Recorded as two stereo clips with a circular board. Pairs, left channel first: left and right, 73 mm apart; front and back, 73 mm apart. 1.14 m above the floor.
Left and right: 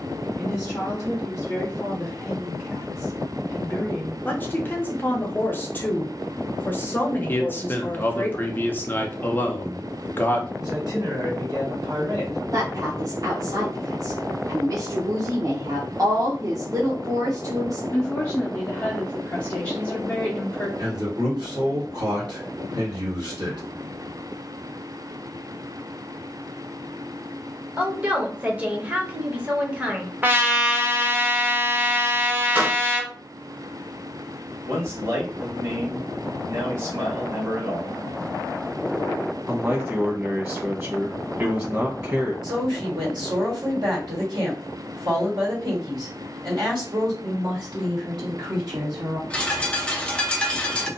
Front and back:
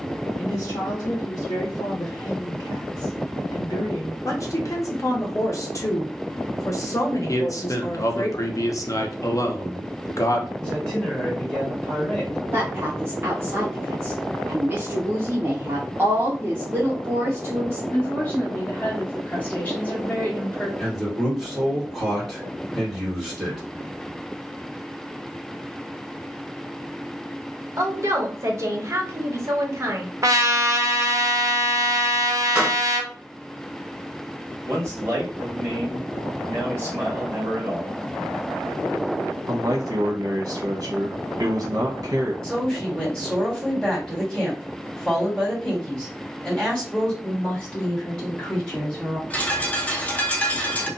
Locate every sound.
0.4 s a woman speaking: 15° left, 0.7 m
4.2 s a woman speaking: 30° left, 0.7 m
7.3 s a man speaking: 30° left, 0.6 m
10.6 s a man speaking: 75° right, 1.8 m
12.5 s a woman speaking: 125° right, 0.6 m
17.9 s a woman speaking: 40° left, 0.7 m
20.8 s a man speaking: 85° right, 1.6 m
27.8 s a woman speaking: 155° right, 0.7 m
30.2 s a trumpet: 150° right, 0.6 m
32.5 s a pop: 130° right, 1.0 m
34.6 s a man speaking: 130° right, 1.5 m
39.5 s a man speaking: 150° right, 1.0 m
42.4 s a woman speaking: 80° right, 1.6 m
47.2 s a woman speaking: 75° right, 1.8 m
49.3 s a bird: 35° left, 0.5 m